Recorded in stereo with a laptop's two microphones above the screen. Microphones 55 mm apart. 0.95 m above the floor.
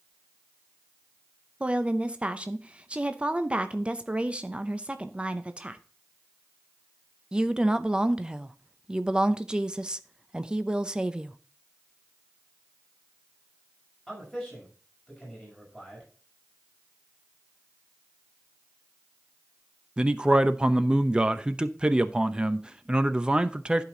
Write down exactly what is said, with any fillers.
Foiled in this fashion, she had fallen back in desperation on her second line of attack. You do not belong to hell. You belong to Jesus, and he will save you. On the fishing, the Canadian replied. Then he cried upon the moon god, who took pity upon him, and under divine protection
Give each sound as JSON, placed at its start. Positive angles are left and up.
{"t": 1.6, "sound": "a woman speaking", "side_deg": -20, "distance_m": 0.6}
{"t": 7.3, "sound": "a woman speaking", "side_deg": -15, "distance_m": 0.5}
{"t": 14.1, "sound": "a man speaking", "side_deg": 5, "distance_m": 6.0}
{"t": 20.0, "sound": "a man speaking", "side_deg": -15, "distance_m": 0.7}